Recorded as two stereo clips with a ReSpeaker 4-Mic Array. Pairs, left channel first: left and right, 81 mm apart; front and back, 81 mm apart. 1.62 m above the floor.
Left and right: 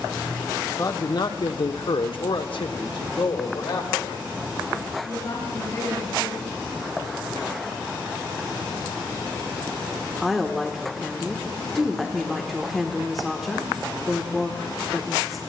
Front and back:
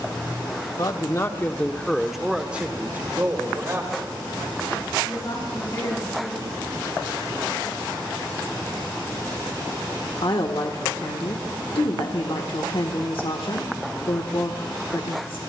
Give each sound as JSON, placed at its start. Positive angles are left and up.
{"t": 0.8, "sound": "a man speaking", "azimuth_deg": 40, "distance_m": 1.0}
{"t": 5.0, "sound": "a woman speaking", "azimuth_deg": 45, "distance_m": 4.0}
{"t": 10.2, "sound": "a woman speaking", "azimuth_deg": 0, "distance_m": 1.4}